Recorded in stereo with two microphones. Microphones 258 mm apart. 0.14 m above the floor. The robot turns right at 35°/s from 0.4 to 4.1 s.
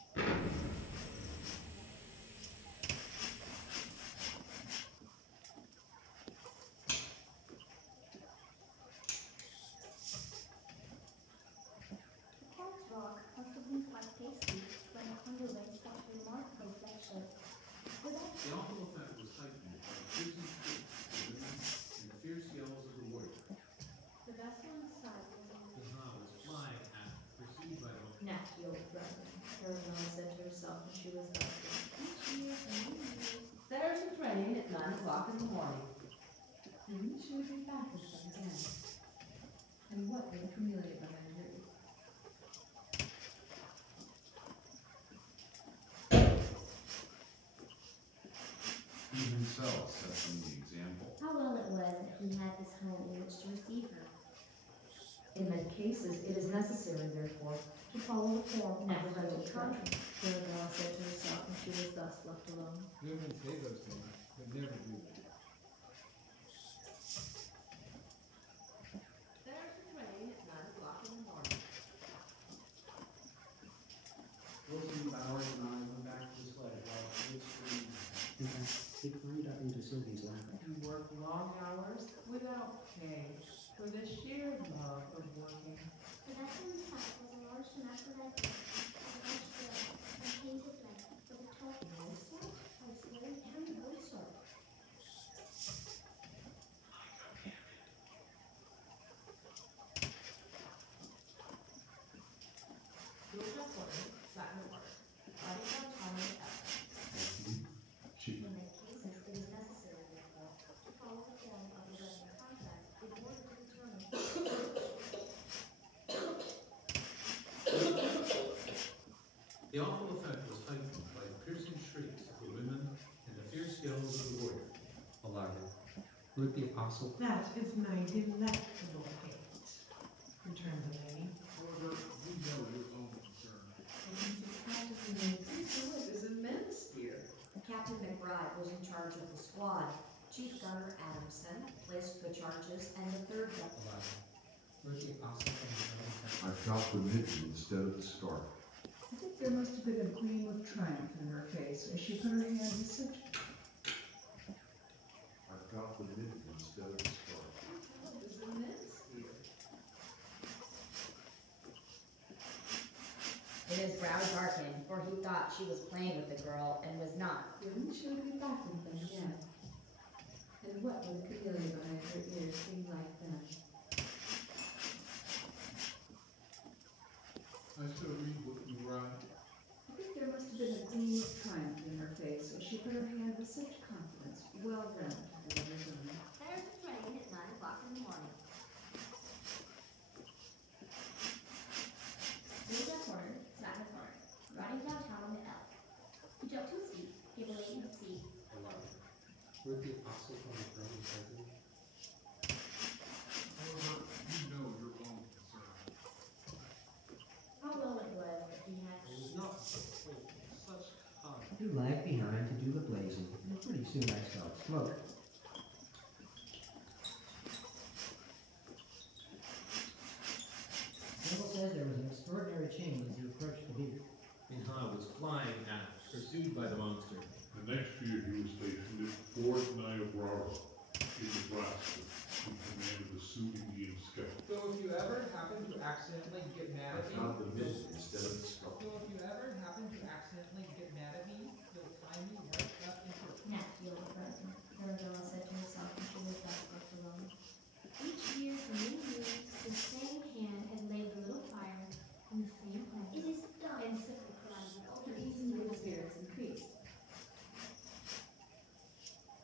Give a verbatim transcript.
The False Rock must have been quite tasty when it underwent such remarkable flexure. Was that The true? optimal fat was heightened by piercing shrieks of the women and the fierce yells of the warrior. The vessel inside was of His novels fly past, pursued by the Nasty old dragon, Caroline said to herself when she was dusting. each year for many years. There's the train at nine o'clock in the morning. Soon she would be back with them again. And what would Camelia Women do? He himself set them the example. How well it was that he had this home in which to receive her. In many cases, it is necessary, therefore, to follow the form of the Nasty hunted old dragon, country. Arabella said to herself when she was thus left alone. Women say those things, but never do them. There's the train at nine o'clock in the morning. Wilson, Bowers, and I went back to the sledge while Wood screamed at us. In fact, he climbed up into Sylvie's lap. You work long hours without pay for the sheer love of working. The vessel inside was a large hermaphrodite egg of large build and painted lead with a top. Voice art? I swear it can be voice art. I command it. Hilda Porter sat in the water. Body count Tommy L. Thank you. She. In many cases, it is necessary, therefore, to follow the form of the written contract in order to determine. The awful effect was heightened by the piercing shrieks of the women and the fierce yells of the warrior. Aloud, would the apostle. That is my delectable fate, returned the lady. However, you know your own concern. I can see Captain Renault Frito is immense, dear. Captain McBride was in charge of the squad. Chief Gunner Adamson placed the charges and the third gun. Aloud, would the apostle from the throne cry. I've got the mitten instead of the scarf. I think there must have been a gleam of triumph in her face as she put her hand with such. I've got the mitten instead of the scarf. Your talent is immense, dear. His brow darkened, for he thought she was playing with the girl and was not. Soon she would be back with them again. And what would the camellia behind her ears sing like then? I shall read what you write. I think there must have been a gleam of triumph in her face as she put her hand with such confidence well down to her lover's arm. There's the train at nine o'clock in the morning. Hilda Porter sat in the corner, writing down Tom L. He jumped to his feet, gave a lady the seat. Aloud, would the apostle from the throne be present? However, you know your own concern. How well it was that he had. I was not before acquainted with such conduct. He lagged behind to do the blazing, and pretty soon I smelled smoke. Campbell says there was an extraordinary change as he approached the beak. Minha was flying aft, pursued by the monster. The next year he was stationed at Fort Niobrara in Nebraska. He commanded the Sioux Indian Scouts. So if you ever happen to accidentally get mad at me, I've got the mitten instead of the scarf. So if you ever happen to accidentally get mad at me, you'll tie me right up into a. Nasty old dragon, Arabella said to herself when she was thus left alone. Each year for many years, the same hand had laid the little fire in the same place. It is done, and sickly cries of all her easily good spirits increased.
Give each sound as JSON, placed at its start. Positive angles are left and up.
{"t": 0.1, "sound": "an explosion", "side_deg": 60, "distance_m": 0.7}
{"t": 6.9, "sound": "a crack", "side_deg": 10, "distance_m": 0.8}
{"t": 12.4, "sound": "a woman speaking", "side_deg": 10, "distance_m": 1.1}
{"t": 18.4, "sound": "a man speaking", "side_deg": 15, "distance_m": 1.7}
{"t": 24.3, "sound": "a woman speaking", "side_deg": 40, "distance_m": 2.0}
{"t": 25.8, "sound": "a man speaking", "side_deg": 10, "distance_m": 1.1}
{"t": 28.2, "sound": "a woman speaking", "side_deg": 40, "distance_m": 2.0}
{"t": 32.0, "sound": "a woman speaking", "side_deg": 35, "distance_m": 1.9}
{"t": 33.7, "sound": "a woman speaking", "side_deg": 50, "distance_m": 2.0}
{"t": 36.9, "sound": "a woman speaking", "side_deg": 35, "distance_m": 1.9}
{"t": 46.1, "sound": "a door slam", "side_deg": 55, "distance_m": 2.0}
{"t": 49.1, "sound": "a man speaking", "side_deg": 10, "distance_m": 1.1}
{"t": 51.2, "sound": "a woman speaking", "side_deg": 55, "distance_m": 2.0}
{"t": 55.4, "sound": "a woman speaking", "side_deg": -10, "distance_m": 1.2}
{"t": 58.8, "sound": "a woman speaking", "side_deg": 45, "distance_m": 2.0}
{"t": 63.0, "sound": "a man speaking", "side_deg": -25, "distance_m": 1.1}
{"t": 69.5, "sound": "a woman speaking", "side_deg": -30, "distance_m": 1.2}
{"t": 74.7, "sound": "a man speaking", "side_deg": 45, "distance_m": 2.0}
{"t": 78.4, "sound": "a man speaking", "side_deg": 50, "distance_m": 2.0}
{"t": 80.6, "sound": "a woman speaking", "side_deg": 15, "distance_m": 1.2}
{"t": 86.3, "sound": "a woman speaking", "side_deg": -15, "distance_m": 1.0}
{"t": 91.8, "sound": "a woman speaking", "side_deg": -20, "distance_m": 1.4}
{"t": 96.9, "sound": "whispering", "side_deg": -15, "distance_m": 2.0}
{"t": 103.3, "sound": "a woman speaking", "side_deg": -15, "distance_m": 1.1}
{"t": 107.1, "sound": "a man speaking", "side_deg": -20, "distance_m": 1.2}
{"t": 108.4, "sound": "a woman speaking", "side_deg": -10, "distance_m": 1.4}
{"t": 114.1, "sound": "a cough", "side_deg": 25, "distance_m": 1.4}
{"t": 119.7, "sound": "a man speaking", "side_deg": 0, "distance_m": 1.9}
{"t": 125.2, "sound": "a man speaking", "side_deg": 5, "distance_m": 1.1}
{"t": 127.2, "sound": "a woman speaking", "side_deg": 45, "distance_m": 1.7}
{"t": 131.6, "sound": "a man speaking", "side_deg": 55, "distance_m": 2.0}
{"t": 134.1, "sound": "a woman speaking", "side_deg": 15, "distance_m": 1.4}
{"t": 135.5, "sound": "a woman speaking", "side_deg": 50, "distance_m": 1.8}
{"t": 137.6, "sound": "a woman speaking", "side_deg": -25, "distance_m": 1.3}
{"t": 143.8, "sound": "a man speaking", "side_deg": 20, "distance_m": 1.9}
{"t": 146.4, "sound": "a man speaking", "side_deg": -15, "distance_m": 1.1}
{"t": 149.1, "sound": "a woman speaking", "side_deg": -15, "distance_m": 1.7}
{"t": 153.3, "sound": "a camera shutter", "side_deg": -40, "distance_m": 0.7}
{"t": 155.5, "sound": "a man speaking", "side_deg": 40, "distance_m": 1.7}
{"t": 157.6, "sound": "a woman speaking", "side_deg": -15, "distance_m": 1.8}
{"t": 163.7, "sound": "a woman speaking", "side_deg": -10, "distance_m": 1.6}
{"t": 167.6, "sound": "a woman speaking", "side_deg": -15, "distance_m": 2.0}
{"t": 174.6, "sound": "a clink", "side_deg": 15, "distance_m": 0.6}
{"t": 177.8, "sound": "a man speaking", "side_deg": 20, "distance_m": 1.6}
{"t": 179.9, "sound": "a woman speaking", "side_deg": 30, "distance_m": 1.3}
{"t": 186.4, "sound": "a woman speaking", "side_deg": 0, "distance_m": 1.1}
{"t": 192.7, "sound": "a woman speaking", "side_deg": 45, "distance_m": 2.0}
{"t": 198.5, "sound": "a man speaking", "side_deg": -20, "distance_m": 1.7}
{"t": 203.6, "sound": "a man speaking", "side_deg": -10, "distance_m": 1.3}
{"t": 207.6, "sound": "a woman speaking", "side_deg": -5, "distance_m": 1.4}
{"t": 209.0, "sound": "a man speaking", "side_deg": -5, "distance_m": 1.2}
{"t": 211.6, "sound": "a man speaking", "side_deg": -30, "distance_m": 1.3}
{"t": 215.5, "sound": "a squeak", "side_deg": -20, "distance_m": 1.0}
{"t": 221.2, "sound": "a man speaking", "side_deg": -30, "distance_m": 1.4}
{"t": 224.5, "sound": "a man speaking", "side_deg": 55, "distance_m": 2.0}
{"t": 227.5, "sound": "a man speaking", "side_deg": -20, "distance_m": 1.5}
{"t": 234.5, "sound": "a woman speaking", "side_deg": -20, "distance_m": 1.4}
{"t": 236.9, "sound": "a man speaking", "side_deg": 45, "distance_m": 1.8}
{"t": 238.8, "sound": "a woman speaking", "side_deg": -25, "distance_m": 1.1}
{"t": 243.4, "sound": "a woman speaking", "side_deg": 30, "distance_m": 1.2}
{"t": 248.0, "sound": "a woman speaking", "side_deg": 40, "distance_m": 2.0}
{"t": 253.1, "sound": "a woman speaking", "side_deg": 30, "distance_m": 1.9}
{"t": 255.1, "sound": "a woman speaking", "side_deg": 30, "distance_m": 1.8}